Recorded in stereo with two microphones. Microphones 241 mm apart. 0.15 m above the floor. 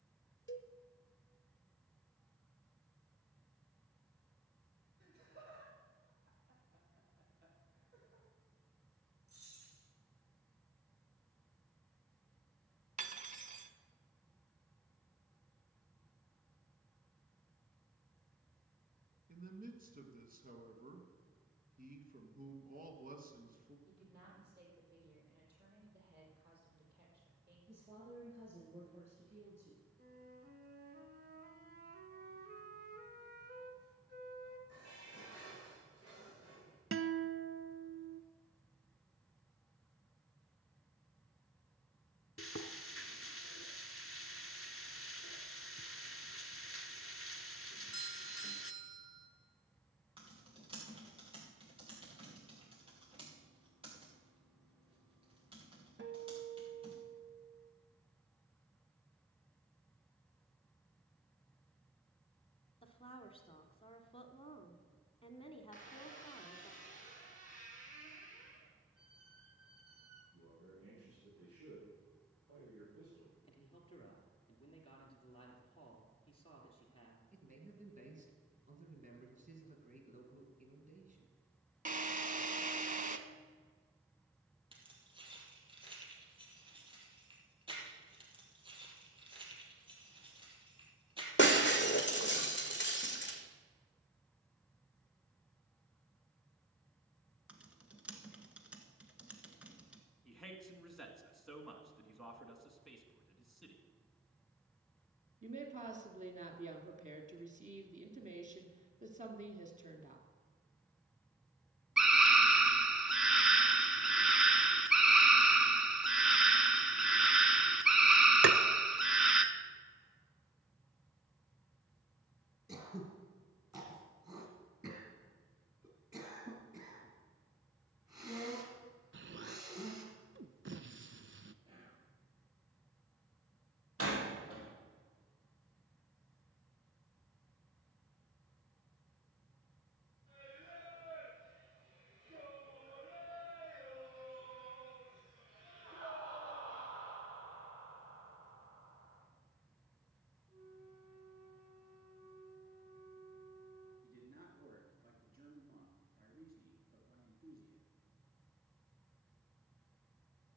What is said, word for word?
In the midst of this, however, he from whom all blessings flow. He did not mistake the figure, and a turning of the head caused him to catch a faint. His father and cousin were first appealed to. The flower stalks are a foot long, and many have four flowers. You are very anxious that they should. Fire your pistol. And he helped her up, and when they got into the light of the hall, he saw that she had. It may have been based on the remembrances of a great local inundation. He hates and resents us so much that he's offered us a spaceport at his city. You may possibly not be unprepared to receive the intimation that something has turned up. German monk by reasoning, but by enthusiasm.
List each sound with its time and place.
0.5 s a cowbell: 50° left (ahead or behind), 1.0 m
5.0 s laughter: 45° right (ahead or behind), 4.5 m
9.3 s keys jangling: 70° right (ahead or behind), 7 m
13.0 s cutlery clinking: 30° right (ahead or behind), 0.7 m
19.3 s a man speaking: 35° right (ahead or behind), 1.6 m
23.9 s a woman speaking: 45° right (ahead or behind), 5.5 m
27.7 s a woman speaking: 30° right (ahead or behind), 7 m
30.0 s a flute: 40° right (ahead or behind), 1.4 m
34.7 s dishes clattering: 80° right, 6 m
36.9 s a guitar: 60° right (ahead or behind), 0.5 m
42.4 s frying: 60° left (ahead or behind), 0.7 m
47.7 s a doorbell: 20° right (ahead or behind), 1.6 m
50.2 s typing on a keyboard: 20° right (ahead or behind), 3.5 m
56.0 s a guitar: 50° right (ahead or behind), 1.7 m
62.8 s a woman speaking: 25° left (ahead or behind), 1.2 m
65.7 s a squeak: 35° left (ahead or behind), 2.5 m
70.3 s a man speaking: 75° right (ahead or behind), 5 m
73.4 s a man speaking: 20° left (ahead or behind), 3 m
77.3 s a man speaking: 30° right (ahead or behind), 1.9 m
81.8 s a drill: 35° right (ahead or behind), 0.7 m
84.7 s keys jangling: 20° right (ahead or behind), 3 m
91.4 s breaking glass: 50° left (ahead or behind), 1.7 m
97.5 s typing on a keyboard: 5° right (ahead or behind), 1.4 m
100.2 s a man speaking: centre (ahead or behind), 1.9 m
105.4 s a woman speaking: 30° right (ahead or behind), 1.8 m
112.0 s a scream: centre (ahead or behind), 1.1 m
118.4 s tapping: 70° right (ahead or behind), 0.6 m
122.7 s throat clearing: 15° right (ahead or behind), 2.5 m
129.1 s an explosion: 55° right (ahead or behind), 0.5 m
131.6 s whispering: 25° right (ahead or behind), 4.5 m
134.0 s a door slam: 70° right (ahead or behind), 3.5 m
140.3 s singing: 30° right (ahead or behind), 7 m
145.8 s laughter: 70° right (ahead or behind), 4.5 m
150.5 s a flute: 35° right (ahead or behind), 7.5 m
154.0 s a man speaking: 40° right (ahead or behind), 2.5 m